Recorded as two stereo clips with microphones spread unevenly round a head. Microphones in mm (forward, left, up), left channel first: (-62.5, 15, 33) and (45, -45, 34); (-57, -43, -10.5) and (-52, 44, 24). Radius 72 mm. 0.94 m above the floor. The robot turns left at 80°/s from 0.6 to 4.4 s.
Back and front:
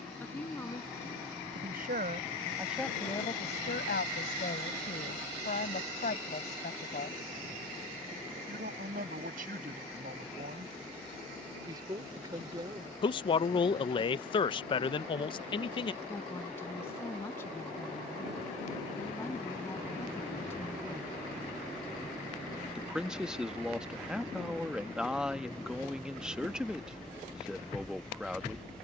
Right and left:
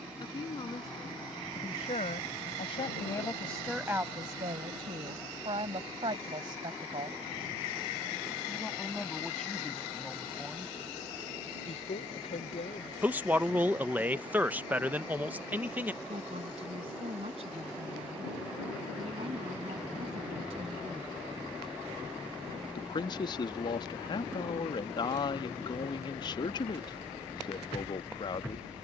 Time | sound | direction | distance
0.2 | a woman speaking | 135° right | ?
1.5 | a woman speaking | 15° right | ?
8.5 | a woman speaking | 5° right | ?
11.7 | a man speaking | 90° right | ?
13.0 | a man speaking | 175° left | ?
16.0 | a woman speaking | 75° left | ?
22.8 | a man speaking | 115° right | ?